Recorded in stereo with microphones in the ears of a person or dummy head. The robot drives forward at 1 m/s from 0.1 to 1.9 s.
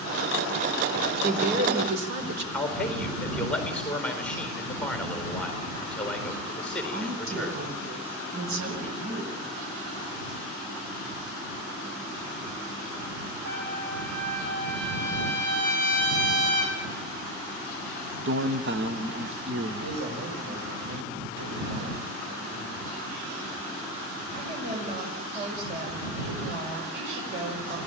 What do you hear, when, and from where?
1.2 s a woman speaking: 70° right (ahead or behind), 4 m; by 2.4 s 75° right (ahead or behind), 4 m
2.5 s a man speaking: 10° left (ahead or behind), 4 m
6.9 s a woman speaking: 85° right, 9 m
13.4 s a trumpet: 60° right (ahead or behind), 6 m
18.2 s a man speaking: 55° right (ahead or behind), 1.0 m
19.8 s a man speaking: 65° right (ahead or behind), 6.5 m
24.3 s a woman speaking: 60° right (ahead or behind), 7 m